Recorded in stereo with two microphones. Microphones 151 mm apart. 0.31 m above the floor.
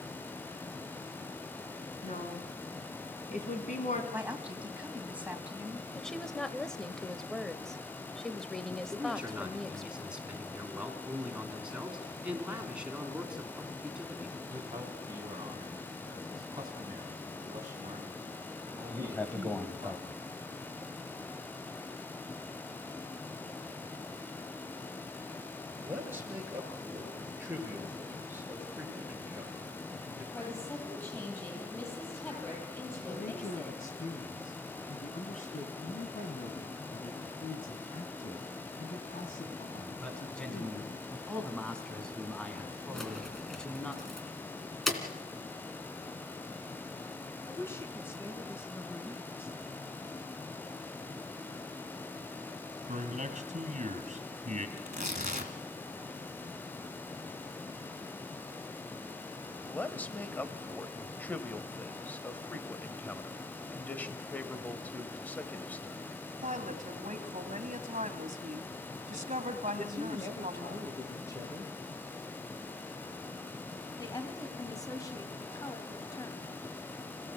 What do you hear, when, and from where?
2.0 s a woman speaking: 50° left (ahead or behind), 4 m; by 4.0 s 60° left (ahead or behind), 3 m
4.1 s a woman speaking: 10° right (ahead or behind), 2.5 m
6.0 s a woman speaking: 5° left (ahead or behind), 1.0 m
8.9 s a man speaking: 5° right (ahead or behind), 3 m
14.5 s a man speaking: 25° right (ahead or behind), 2.5 m
18.9 s a man speaking: 10° left (ahead or behind), 1.9 m
25.8 s a man speaking: 15° right (ahead or behind), 6 m
30.3 s a woman speaking: 15° left (ahead or behind), 9.5 m
33.1 s a man speaking: 65° left (ahead or behind), 1.9 m
40.0 s a man speaking: 5° left (ahead or behind), 3 m
42.9 s keys jangling: centre (ahead or behind), 2.5 m
47.5 s a woman speaking: 15° left (ahead or behind), 3 m
52.9 s a man speaking: 55° right (ahead or behind), 2 m
54.8 s tearing paper: 55° right (ahead or behind), 2.5 m
59.7 s a man speaking: 10° left (ahead or behind), 1.1 m
66.4 s a woman speaking: 55° right (ahead or behind), 1.7 m
69.8 s a woman speaking: 20° left (ahead or behind), 6 m
74.0 s a woman speaking: 25° left (ahead or behind), 2.5 m